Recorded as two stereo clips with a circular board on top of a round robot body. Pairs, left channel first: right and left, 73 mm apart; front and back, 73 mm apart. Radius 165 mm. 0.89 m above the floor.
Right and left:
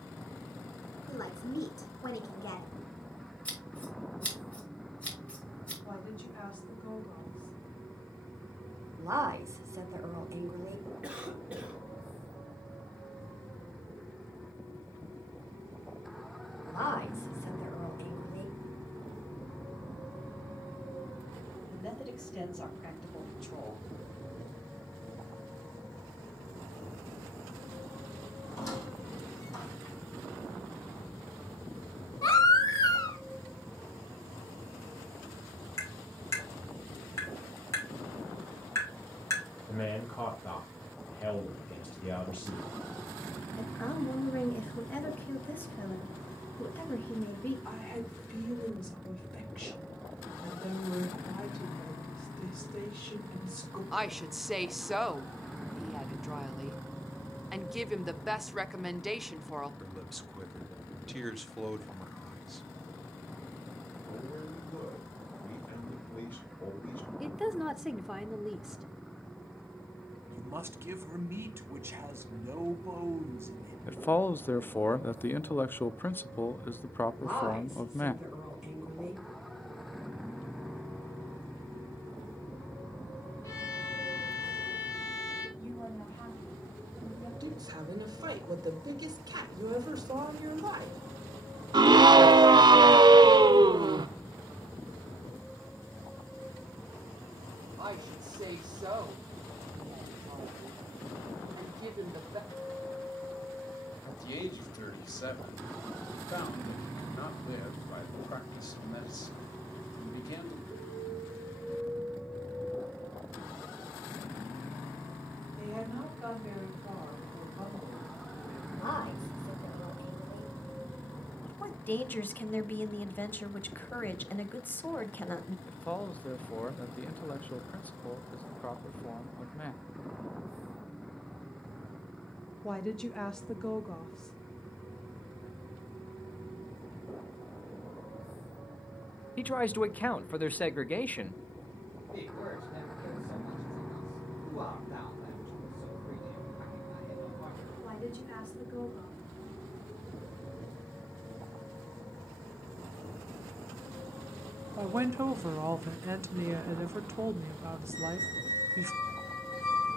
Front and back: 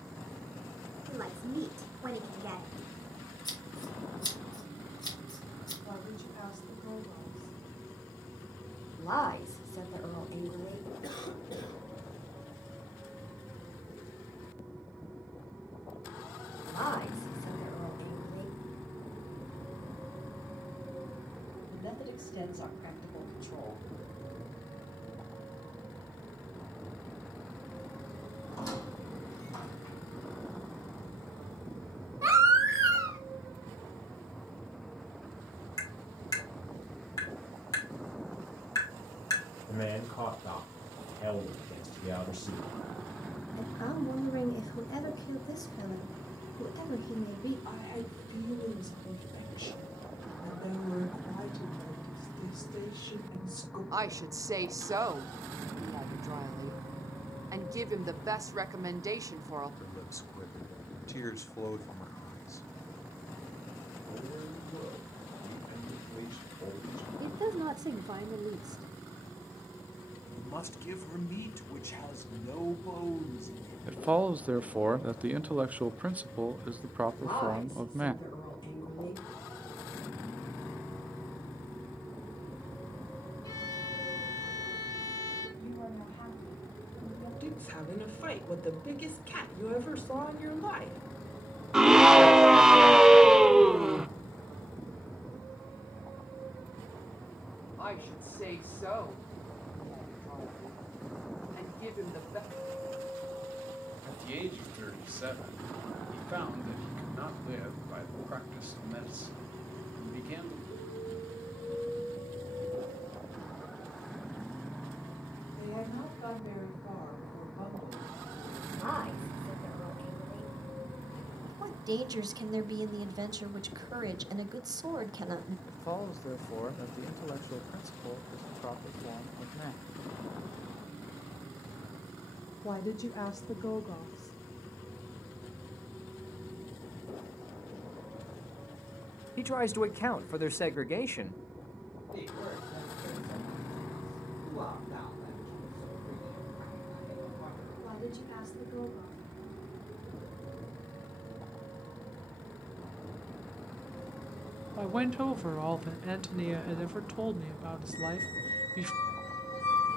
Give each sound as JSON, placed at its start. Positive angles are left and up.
{"t": 1.1, "sound": "a woman speaking", "azimuth_deg": -125, "distance_m": 1.9}
{"t": 3.5, "sound": "scissors", "azimuth_deg": -15, "distance_m": 3.0}
{"t": 5.8, "sound": "a woman speaking", "azimuth_deg": -20, "distance_m": 3.5}
{"t": 9.0, "sound": "a woman speaking", "azimuth_deg": 40, "distance_m": 1.3}
{"t": 11.0, "sound": "a cough", "azimuth_deg": 15, "distance_m": 1.9}
{"t": 16.7, "sound": "a woman speaking", "azimuth_deg": -35, "distance_m": 2.5}
{"t": 21.7, "sound": "a man speaking", "azimuth_deg": -5, "distance_m": 6.0}
{"t": 28.5, "sound": "a squeak", "azimuth_deg": -40, "distance_m": 3.0}
{"t": 32.2, "sound": "a baby crying", "azimuth_deg": -125, "distance_m": 1.7}
{"t": 35.8, "sound": "tapping", "azimuth_deg": -35, "distance_m": 2.5}
{"t": 39.7, "sound": "a man speaking", "azimuth_deg": -20, "distance_m": 1.4}
{"t": 43.6, "sound": "a woman speaking", "azimuth_deg": -25, "distance_m": 1.7}
{"t": 47.6, "sound": "a woman speaking", "azimuth_deg": -5, "distance_m": 4.0}
{"t": 53.9, "sound": "a woman speaking", "azimuth_deg": 180, "distance_m": 0.5}
{"t": 59.8, "sound": "a man speaking", "azimuth_deg": 0, "distance_m": 1.0}
{"t": 64.0, "sound": "a man speaking", "azimuth_deg": -25, "distance_m": 4.0}
{"t": 67.2, "sound": "a woman speaking", "azimuth_deg": 180, "distance_m": 0.5}
{"t": 70.3, "sound": "a man speaking", "azimuth_deg": 45, "distance_m": 1.2}
{"t": 73.9, "sound": "a man speaking", "azimuth_deg": -125, "distance_m": 0.5}
{"t": 77.2, "sound": "a woman speaking", "azimuth_deg": 5, "distance_m": 3.5}
{"t": 83.4, "sound": "a violin", "azimuth_deg": -35, "distance_m": 2.0}
{"t": 85.6, "sound": "a woman speaking", "azimuth_deg": -30, "distance_m": 2.5}
{"t": 87.4, "sound": "a woman speaking", "azimuth_deg": 70, "distance_m": 1.4}
{"t": 91.7, "sound": "a scream", "azimuth_deg": 100, "distance_m": 0.5}
{"t": 97.8, "sound": "a woman speaking", "azimuth_deg": 60, "distance_m": 1.2}
{"t": 102.5, "sound": "a guitar", "azimuth_deg": -75, "distance_m": 1.2}
{"t": 104.0, "sound": "a man speaking", "azimuth_deg": -110, "distance_m": 1.7}
{"t": 110.7, "sound": "an alarm", "azimuth_deg": -5, "distance_m": 5.5}
{"t": 115.6, "sound": "a woman speaking", "azimuth_deg": 0, "distance_m": 2.5}
{"t": 118.7, "sound": "a woman speaking", "azimuth_deg": -70, "distance_m": 2.5}
{"t": 121.4, "sound": "a woman speaking", "azimuth_deg": -155, "distance_m": 0.7}
{"t": 125.7, "sound": "a man speaking", "azimuth_deg": -25, "distance_m": 0.6}
{"t": 132.6, "sound": "a woman speaking", "azimuth_deg": -10, "distance_m": 0.5}
{"t": 139.4, "sound": "a man speaking", "azimuth_deg": -30, "distance_m": 0.5}
{"t": 142.1, "sound": "a man speaking", "azimuth_deg": -40, "distance_m": 3.0}
{"t": 147.8, "sound": "a woman speaking", "azimuth_deg": -20, "distance_m": 4.0}
{"t": 154.8, "sound": "a woman speaking", "azimuth_deg": 110, "distance_m": 0.6}
{"t": 157.9, "sound": "a squeak", "azimuth_deg": -40, "distance_m": 4.0}